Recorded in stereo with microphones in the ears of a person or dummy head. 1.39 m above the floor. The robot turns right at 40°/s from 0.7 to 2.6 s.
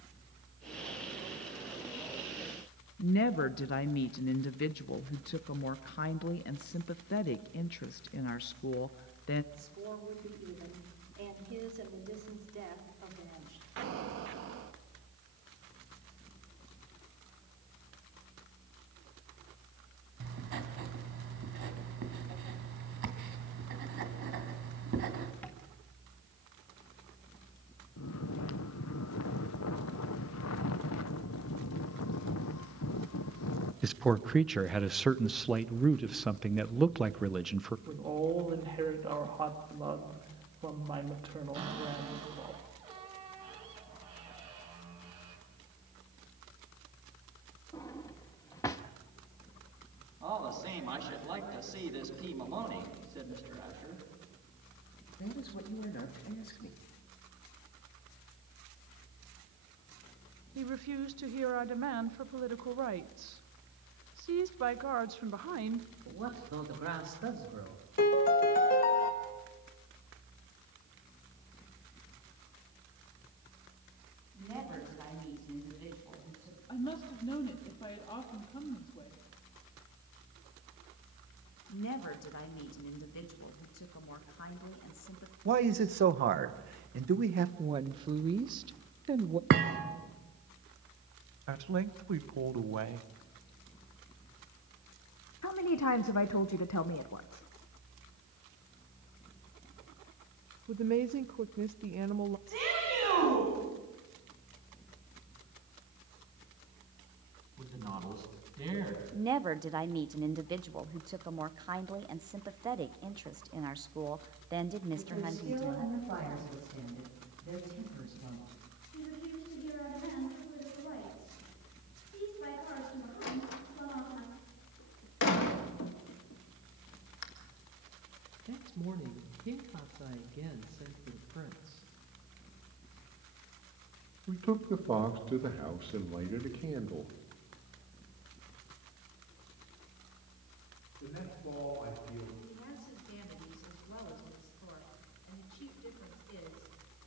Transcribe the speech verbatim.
Never did I meet an individual who took a more kindly and sympathetic interest in our school than score would be even, and his and Medicine's death avenged. This poor creature had a certain slight root of something that looked like religion. For we all inherit our hot blood from my maternal grandfather. All the same, I should like to see this P. Maloney, said Mister Asher. That is what you are not to ask me. He refused to hear our demand for political rights. Seized by guards from behind. What though the grass does grow? Never did I meet an individual who took... I must have known it if I had often come this way. Never did I meet an individual who took a more kindly and sympathetic... Why is it so hard? And do we have one flew east? And what... At length we pulled away. How many times have I told you to tell me at once? With amazing quickness, the animal... Damn you! With the Nautilus dared. Never did I meet an individual who took a more kindly and sympathetic interest in our school than did Mister Huntington. Still and the fires withstanded, their tempers don't. He refused to hear our demand for political rights. Seized by guards from behind, flung off my... Next morning, King Katsai again sent for the prince. We took the fox to the house and lighted a candle. The next fall, I feel... He has his vanities as well as his thorn, and the chief difference is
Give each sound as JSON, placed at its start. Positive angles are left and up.
{"t": 3.0, "sound": "a woman speaking", "side_deg": 50, "distance_m": 0.6}
{"t": 9.5, "sound": "a woman speaking", "side_deg": -55, "distance_m": 4.0}
{"t": 13.8, "sound": "an explosion", "side_deg": -60, "distance_m": 1.3}
{"t": 20.2, "sound": "writing", "side_deg": -65, "distance_m": 2.5}
{"t": 25.4, "sound": "tapping", "side_deg": 10, "distance_m": 2.0}
{"t": 28.0, "sound": "snoring", "side_deg": 70, "distance_m": 0.6}
{"t": 33.8, "sound": "a man speaking", "side_deg": -5, "distance_m": 0.7}
{"t": 37.9, "sound": "a woman speaking", "side_deg": -20, "distance_m": 2.5}
{"t": 41.5, "sound": "a cupboard door", "side_deg": -30, "distance_m": 8.5}
{"t": 47.7, "sound": "a drawer", "side_deg": 20, "distance_m": 0.8}
{"t": 50.2, "sound": "a man speaking", "side_deg": -20, "distance_m": 9.0}
{"t": 55.2, "sound": "a man speaking", "side_deg": 45, "distance_m": 2.5}
{"t": 60.5, "sound": "a woman speaking", "side_deg": -85, "distance_m": 1.0}
{"t": 66.0, "sound": "a man speaking", "side_deg": -80, "distance_m": 3.0}
{"t": 68.0, "sound": "a piano", "side_deg": 45, "distance_m": 1.4}
{"t": 74.3, "sound": "a woman speaking", "side_deg": -10, "distance_m": 9.5}
{"t": 76.7, "sound": "a woman speaking", "side_deg": 25, "distance_m": 2.0}
{"t": 81.7, "sound": "a woman speaking", "side_deg": 70, "distance_m": 1.7}
{"t": 85.5, "sound": "a man speaking", "side_deg": -45, "distance_m": 1.1}
{"t": 87.6, "sound": "a woman speaking", "side_deg": -25, "distance_m": 0.8}
{"t": 89.5, "sound": "a thud", "side_deg": -45, "distance_m": 1.9}
{"t": 91.5, "sound": "a woman speaking", "side_deg": -75, "distance_m": 1.3}
{"t": 95.4, "sound": "a woman speaking", "side_deg": 85, "distance_m": 0.8}
{"t": 100.7, "sound": "a woman speaking", "side_deg": -40, "distance_m": 0.5}
{"t": 102.5, "sound": "a shout", "side_deg": -55, "distance_m": 9.5}
{"t": 107.6, "sound": "a man speaking", "side_deg": -20, "distance_m": 9.5}
{"t": 109.1, "sound": "a woman speaking", "side_deg": -15, "distance_m": 0.7}
{"t": 115.0, "sound": "a woman speaking", "side_deg": -65, "distance_m": 7.0}
{"t": 118.9, "sound": "a woman speaking", "side_deg": 45, "distance_m": 9.5}
{"t": 123.2, "sound": "a door slam", "side_deg": 65, "distance_m": 1.7}
{"t": 128.5, "sound": "a woman speaking", "side_deg": -55, "distance_m": 1.7}
{"t": 134.3, "sound": "a man speaking", "side_deg": -20, "distance_m": 2.0}
{"t": 141.0, "sound": "a man speaking", "side_deg": 65, "distance_m": 4.5}
{"t": 142.4, "sound": "a woman speaking", "side_deg": 65, "distance_m": 5.5}